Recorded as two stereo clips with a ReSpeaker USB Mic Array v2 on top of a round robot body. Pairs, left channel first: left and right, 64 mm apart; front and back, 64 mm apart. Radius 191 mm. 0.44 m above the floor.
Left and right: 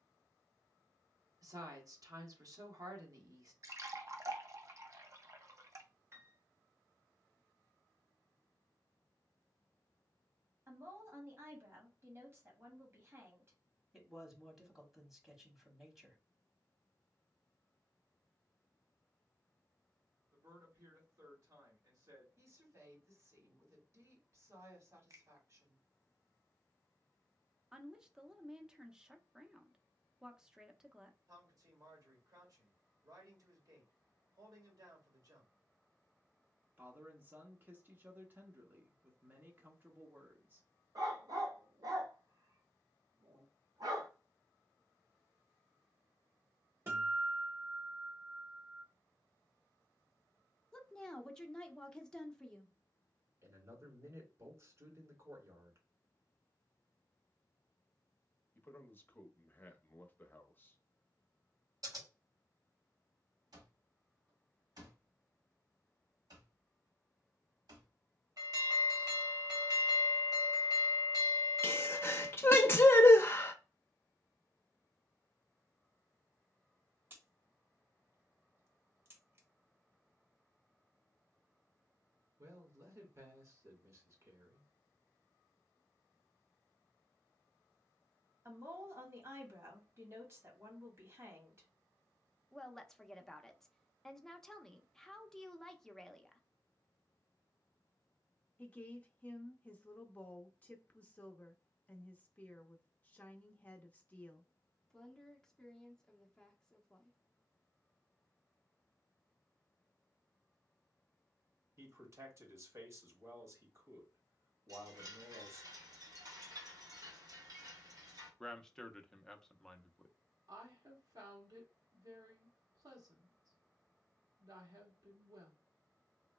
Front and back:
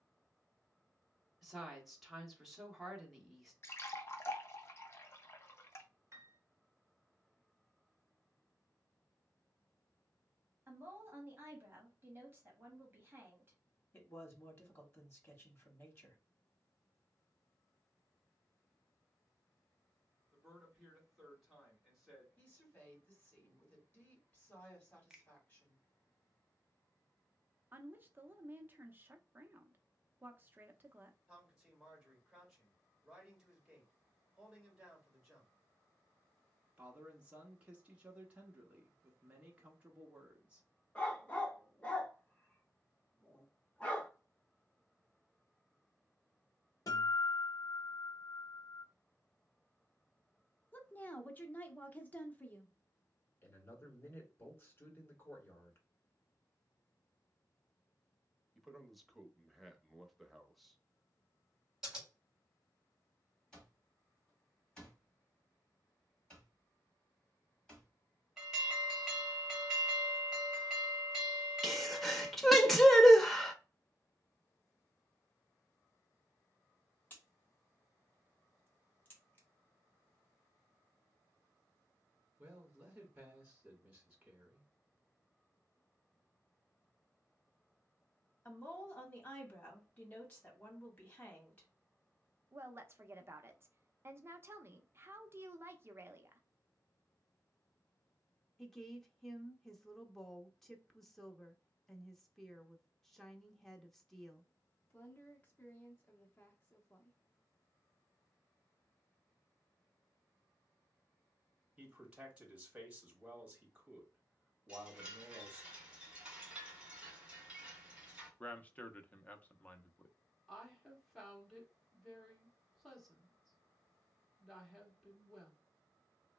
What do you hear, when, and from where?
1.4 s a woman speaking: 90° right, 1.4 m
3.6 s a splash: 50° right, 0.6 m
6.1 s a piano: 140° right, 1.0 m
10.7 s a woman speaking: 130° right, 1.3 m
13.9 s a man speaking: 15° right, 1.5 m
20.3 s a man speaking: 95° right, 2 m
22.4 s a woman speaking: 60° right, 2 m
25.1 s a finger snap: 105° right, 0.8 m
27.7 s a woman speaking: 165° right, 0.9 m
31.3 s a man speaking: 95° right, 2 m
36.8 s a man speaking: 125° right, 1.1 m
41.0 s a dog barking: 70° right, 0.7 m
46.9 s a guitar: 40° right, 0.6 m
50.7 s a woman speaking: 20° left, 1.0 m
53.4 s a man speaking: 55° right, 2 m
58.5 s a man speaking: 90° left, 1.0 m
61.8 s scissors: 100° right, 2 m
63.5 s an alarm clock: 75° right, 1.5 m
68.4 s an alarm: 95° right, 2 m
71.6 s a sneeze: 85° left, 0.8 m
77.1 s a crack: 55° right, 1.6 m
82.4 s a man speaking: 115° right, 1.2 m
88.5 s a woman speaking: 60° right, 2 m
92.5 s a woman speaking: 165° left, 0.8 m
98.6 s a woman speaking: 80° left, 0.8 m
104.9 s a woman speaking: 15° left, 0.9 m
111.8 s a man speaking: 110° right, 1.8 m
114.7 s a chime: 105° right, 2 m
118.4 s a man speaking: 20° left, 0.7 m
120.5 s a woman speaking: 85° right, 1.7 m